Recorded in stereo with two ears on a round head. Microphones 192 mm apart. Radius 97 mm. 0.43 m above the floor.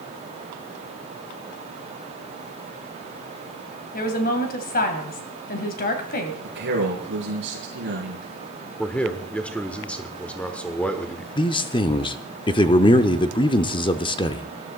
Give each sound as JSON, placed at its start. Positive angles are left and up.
{"t": 3.9, "sound": "a woman speaking", "side_deg": 45, "distance_m": 2.5}
{"t": 6.4, "sound": "a man speaking", "side_deg": -60, "distance_m": 5.5}
{"t": 8.8, "sound": "a man speaking", "side_deg": 5, "distance_m": 1.3}
{"t": 11.4, "sound": "a man speaking", "side_deg": 20, "distance_m": 0.7}